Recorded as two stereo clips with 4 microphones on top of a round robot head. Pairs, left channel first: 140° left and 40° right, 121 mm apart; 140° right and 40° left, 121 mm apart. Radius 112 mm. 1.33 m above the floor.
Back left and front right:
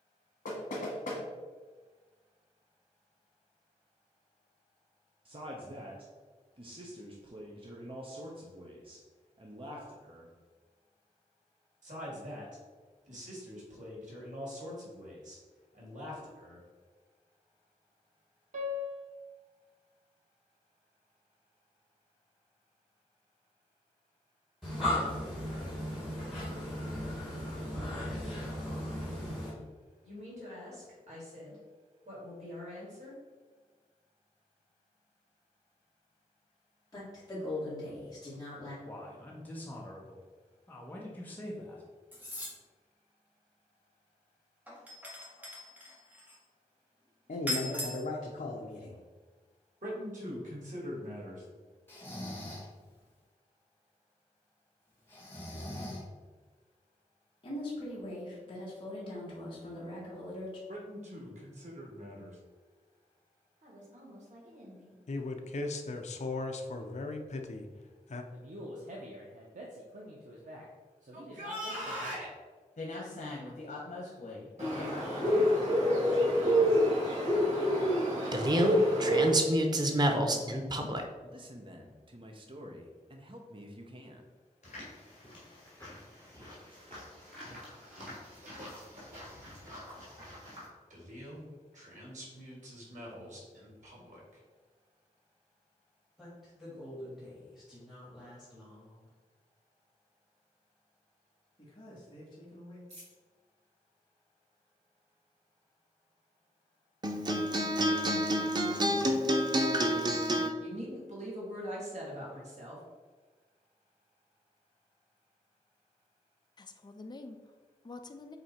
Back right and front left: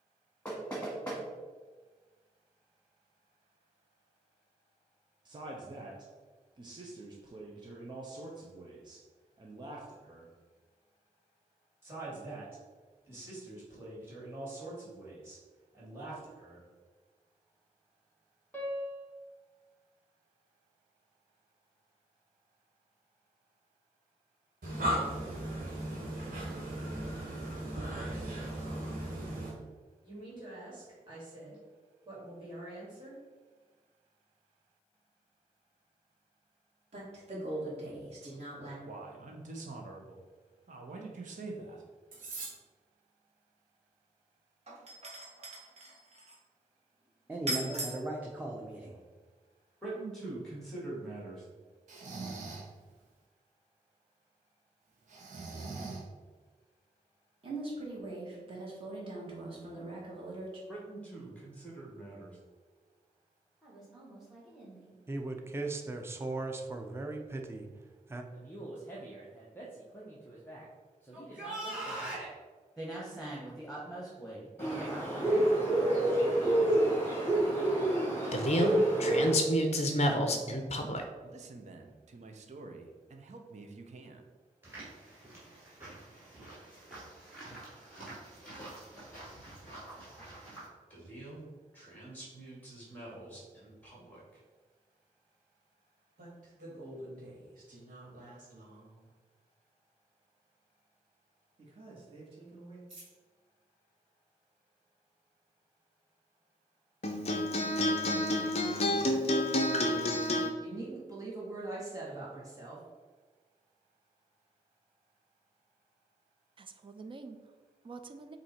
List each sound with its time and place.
0.5 s knocking: 140° left, 1.2 m
5.2 s a man speaking: 5° right, 0.9 m
11.8 s a man speaking: 30° right, 2.5 m
18.5 s a piano: 60° right, 1.0 m
24.6 s breathing: 50° left, 2 m
30.0 s a woman speaking: 25° right, 2.5 m
36.9 s a woman speaking: 75° left, 2 m
38.9 s a man speaking: 60° left, 1.1 m
42.1 s cutlery clinking: 35° left, 1.6 m
44.7 s a doorbell: 35° left, 1.6 m
47.3 s a man speaking: 120° left, 0.7 m
49.8 s a man speaking: 50° right, 2.5 m
51.9 s snoring: 65° left, 1.2 m
57.4 s a woman speaking: 90° left, 1.8 m
60.7 s a man speaking: 60° right, 2.0 m
63.6 s a woman speaking: 45° right, 2 m
65.1 s a man speaking: 115° left, 0.7 m
68.3 s a man speaking: 65° right, 0.7 m
71.1 s a shout: 40° right, 2 m
72.8 s a woman speaking: 135° left, 1.1 m
74.6 s a bird: 65° right, 2.5 m
78.3 s a man speaking: 100° right, 0.6 m
81.2 s a man speaking: 10° left, 0.6 m
84.6 s footsteps: 110° left, 1.7 m; by 90.7 s 55° right, 3.5 m
90.9 s a man speaking: 60° right, 2 m
96.2 s a woman speaking: 50° left, 2.0 m
101.6 s a man speaking: 85° left, 2 m
102.9 s a dropped coin: 5° right, 1.4 m
107.0 s a guitar: 95° right, 0.5 m
110.6 s a woman speaking: 20° right, 1.4 m
116.6 s a woman speaking: 85° left, 0.6 m